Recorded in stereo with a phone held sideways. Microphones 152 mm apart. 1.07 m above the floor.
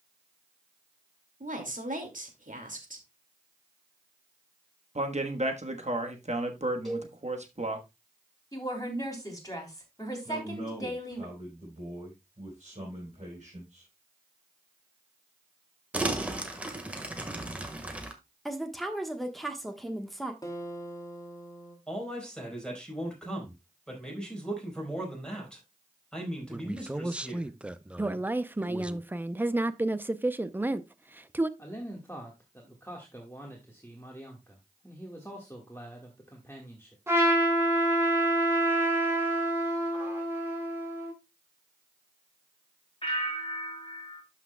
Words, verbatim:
"Why so late?" he asked. Upon getting back to the car, he found it burdened with a quartz block. He wore her nurse's dress for her second no, no, daily... pouted the boy with some impatience. As the towers of the castle came in sight... All I've said is that she won't come, but maybe she's looking for more than that. I mean to when be we fell asleep here. That night. Your life, my young was... friend, has not been of sufficient length to... Olenin thought that Lukashka wanted to see Maryanka, and he was also glad of the companionship.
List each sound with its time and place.
1.4 s a woman speaking: 60° right (ahead or behind), 2 m
5.0 s a man speaking: 50° right (ahead or behind), 1.3 m
6.8 s a cowbell: centre (ahead or behind), 4.5 m
8.5 s a woman speaking: 25° left (ahead or behind), 3.5 m
10.2 s a man speaking: 50° right (ahead or behind), 4.5 m
15.9 s crumpling: 10° right (ahead or behind), 1.3 m
18.4 s a woman speaking: centre (ahead or behind), 1.1 m
20.4 s a guitar: 25° left (ahead or behind), 2.5 m
21.9 s a man speaking: 5° left (ahead or behind), 4 m
26.5 s a man speaking: 10° right (ahead or behind), 0.6 m
28.0 s a woman speaking: 15° right (ahead or behind), 0.5 m
31.6 s a man speaking: 15° left (ahead or behind), 1.6 m
37.1 s a trumpet: 20° right (ahead or behind), 4 m
43.0 s a bell: 35° left (ahead or behind), 2.5 m